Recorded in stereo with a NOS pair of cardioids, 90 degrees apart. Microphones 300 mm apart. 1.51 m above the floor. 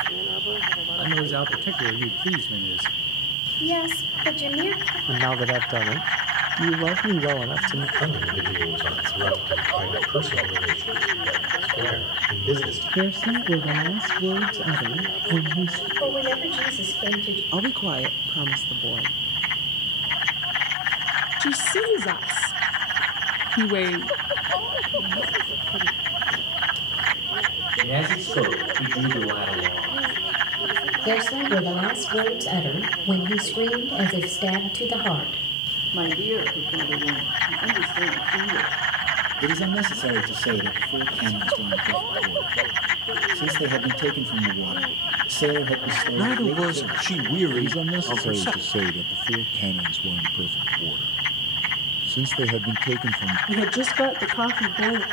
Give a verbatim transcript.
I know how particularly pleasement is. Yes, but Jameer... And now that I've done it, you love me well enough to know... Some individuals are disrupting private personal relations square in business. Scarcely were the last words uttered when he... But whenever Jesus came to... I'll be quiet, promised the boy. She sees us. He waved. And as he spoke, he drew the lad along. Scarcely were the last words uttered when he screamed as if stabbed to the heart. My dear, replied Wayne, I understand English. It is unnecessary to say that the four cannons were in perfect order. Since they had been taken from the water, the sailor had bestowed... Neither was she weary. It is unnecessary to say that the four cannons were in perfect order. Since they had been taken from... We had just got the coffee boiled.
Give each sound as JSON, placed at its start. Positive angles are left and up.
{"t": 1.0, "sound": "a man speaking", "azimuth_deg": -50, "distance_m": 0.9}
{"t": 3.6, "sound": "a woman speaking", "azimuth_deg": 30, "distance_m": 1.6}
{"t": 5.1, "sound": "a man speaking", "azimuth_deg": -10, "distance_m": 0.7}
{"t": 8.0, "sound": "a man speaking", "azimuth_deg": -15, "distance_m": 6.0}
{"t": 12.9, "sound": "a woman speaking", "azimuth_deg": -30, "distance_m": 1.3}
{"t": 16.0, "sound": "a woman speaking", "azimuth_deg": -5, "distance_m": 7.5}
{"t": 17.5, "sound": "a woman speaking", "azimuth_deg": -20, "distance_m": 0.9}
{"t": 21.4, "sound": "a woman speaking", "azimuth_deg": 40, "distance_m": 0.6}
{"t": 27.8, "sound": "a man speaking", "azimuth_deg": -20, "distance_m": 7.5}
{"t": 31.1, "sound": "a woman speaking", "azimuth_deg": 10, "distance_m": 6.0}
{"t": 35.9, "sound": "a woman speaking", "azimuth_deg": -10, "distance_m": 3.5}
{"t": 39.4, "sound": "a man speaking", "azimuth_deg": -65, "distance_m": 2.0}
{"t": 46.2, "sound": "a man speaking", "azimuth_deg": 0, "distance_m": 1.2}
{"t": 47.5, "sound": "a man speaking", "azimuth_deg": -20, "distance_m": 0.5}
{"t": 53.5, "sound": "a woman speaking", "azimuth_deg": 0, "distance_m": 1.9}